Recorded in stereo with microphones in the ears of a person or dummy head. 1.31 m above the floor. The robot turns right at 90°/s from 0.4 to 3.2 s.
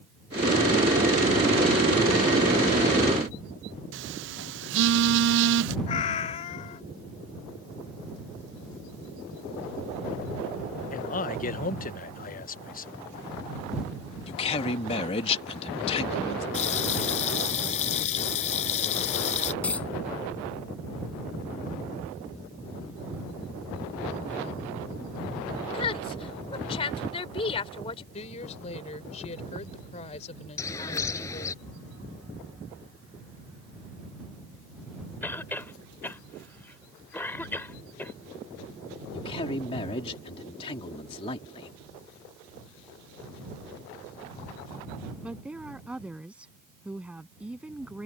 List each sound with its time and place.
3.9 s a phone buzzing: 60° right (ahead or behind)
5.9 s a cat meowing: 40° left (ahead or behind)
10.9 s a man speaking: 45° left (ahead or behind)
14.3 s a man speaking: 30° left (ahead or behind)
16.5 s a running tap: 35° left (ahead or behind)
19.6 s a dropped coin: 10° left (ahead or behind)
25.7 s a woman speaking: 30° left (ahead or behind)
28.1 s a woman speaking: 35° left (ahead or behind)
30.6 s a bird: 20° left (ahead or behind)
35.2 s a cough: 10° left (ahead or behind)
39.1 s a man speaking: 30° left (ahead or behind)
45.2 s a woman speaking: 5° right (ahead or behind)